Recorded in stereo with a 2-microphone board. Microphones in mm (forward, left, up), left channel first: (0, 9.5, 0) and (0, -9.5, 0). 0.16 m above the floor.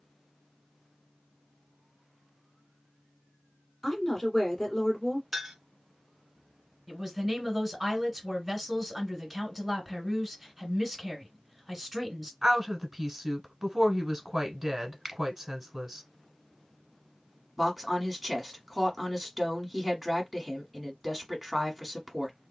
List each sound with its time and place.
3.8 s a woman speaking: 30° left (ahead or behind), 1.9 m
5.3 s a clink: 25° right (ahead or behind), 1.1 m
6.9 s a woman speaking: centre (ahead or behind), 1.5 m
12.4 s a woman speaking: 15° right (ahead or behind), 1.1 m
15.1 s a finger snap: 20° right (ahead or behind), 1.1 m
17.6 s a woman speaking: centre (ahead or behind), 1.1 m